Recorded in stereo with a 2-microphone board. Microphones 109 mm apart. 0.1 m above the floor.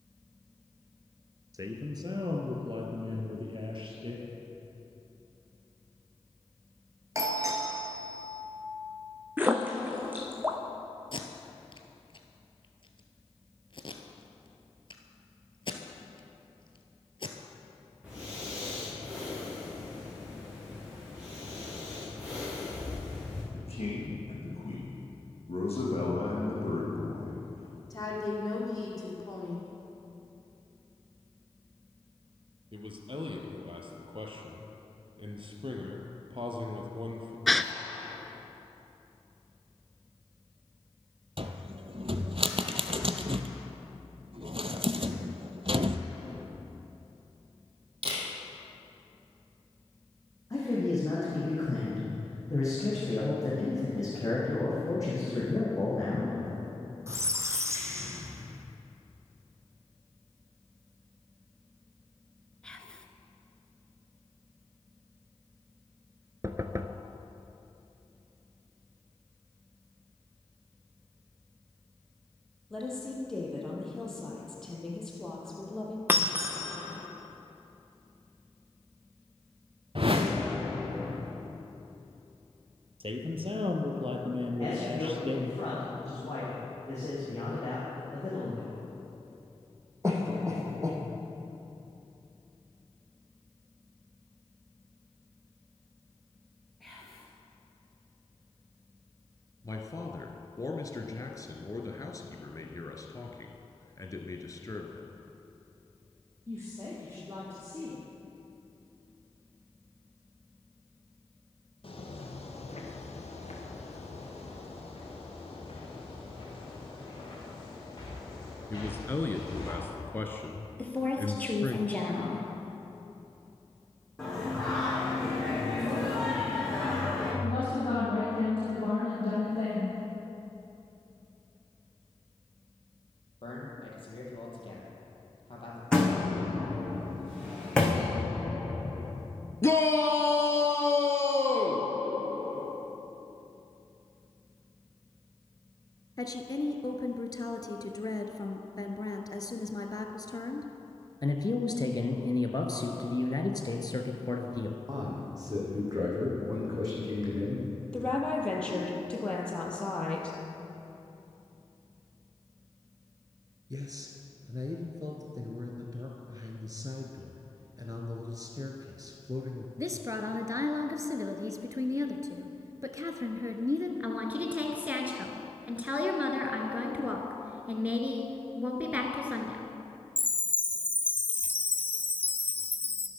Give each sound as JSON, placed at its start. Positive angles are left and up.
{"t": 1.5, "sound": "a man speaking", "side_deg": -35, "distance_m": 1.7}
{"t": 7.2, "sound": "a doorbell", "side_deg": -30, "distance_m": 2.0}
{"t": 9.4, "sound": "a splash", "side_deg": -15, "distance_m": 1.9}
{"t": 11.1, "sound": "tape being pulled", "side_deg": 50, "distance_m": 1.4}
{"t": 18.0, "sound": "breathing", "side_deg": -10, "distance_m": 6.5}
{"t": 23.5, "sound": "a man speaking", "side_deg": 65, "distance_m": 5.0}
{"t": 27.9, "sound": "a woman speaking", "side_deg": 30, "distance_m": 5.0}
{"t": 32.7, "sound": "a man speaking", "side_deg": -55, "distance_m": 2.0}
{"t": 37.5, "sound": "a gasp", "side_deg": 0, "distance_m": 0.7}
{"t": 41.4, "sound": "a cupboard door", "side_deg": -60, "distance_m": 0.8}
{"t": 48.0, "sound": "a camera shutter", "side_deg": -55, "distance_m": 3.5}
{"t": 50.5, "sound": "a man speaking", "side_deg": 30, "distance_m": 4.5}
{"t": 57.1, "sound": "a squeak", "side_deg": -25, "distance_m": 1.6}
{"t": 62.6, "sound": "whispering", "side_deg": 10, "distance_m": 1.1}
{"t": 66.4, "sound": "knocking", "side_deg": -30, "distance_m": 0.8}
{"t": 72.7, "sound": "a woman speaking", "side_deg": 5, "distance_m": 3.5}
{"t": 76.1, "sound": "breaking glass", "side_deg": -20, "distance_m": 3.0}
{"t": 80.0, "sound": "a whoosh", "side_deg": -50, "distance_m": 2.5}
{"t": 83.0, "sound": "a man speaking", "side_deg": -55, "distance_m": 2.0}
{"t": 84.6, "sound": "a man speaking", "side_deg": 30, "distance_m": 6.5}
{"t": 90.0, "sound": "a cough", "side_deg": -30, "distance_m": 4.0}
{"t": 96.8, "sound": "whispering", "side_deg": 0, "distance_m": 2.0}
{"t": 99.6, "sound": "a man speaking", "side_deg": 30, "distance_m": 1.6}
{"t": 106.5, "sound": "a woman speaking", "side_deg": -25, "distance_m": 3.0}
{"t": 111.8, "sound": "footsteps", "side_deg": 55, "distance_m": 3.5}
{"t": 118.7, "sound": "a man speaking", "side_deg": 20, "distance_m": 1.1}
{"t": 120.8, "sound": "a woman speaking", "side_deg": 15, "distance_m": 3.0}
{"t": 124.2, "sound": "singing", "side_deg": 0, "distance_m": 6.5}
{"t": 127.4, "sound": "a woman speaking", "side_deg": 55, "distance_m": 4.5}
{"t": 133.4, "sound": "a man speaking", "side_deg": 50, "distance_m": 4.0}
{"t": 135.9, "sound": "a door slam", "side_deg": 10, "distance_m": 6.0}
{"t": 139.6, "sound": "a shout", "side_deg": 25, "distance_m": 2.0}
{"t": 146.2, "sound": "a woman speaking", "side_deg": 35, "distance_m": 1.4}
{"t": 151.2, "sound": "a man speaking", "side_deg": 35, "distance_m": 1.5}
{"t": 154.9, "sound": "a man speaking", "side_deg": -35, "distance_m": 6.0}
{"t": 157.9, "sound": "a woman speaking", "side_deg": 10, "distance_m": 3.0}
{"t": 163.7, "sound": "a man speaking", "side_deg": -35, "distance_m": 1.5}
{"t": 169.8, "sound": "a woman speaking", "side_deg": -30, "distance_m": 1.3}
{"t": 174.0, "sound": "a woman speaking", "side_deg": -15, "distance_m": 1.8}
{"t": 180.2, "sound": "a chime", "side_deg": 15, "distance_m": 1.0}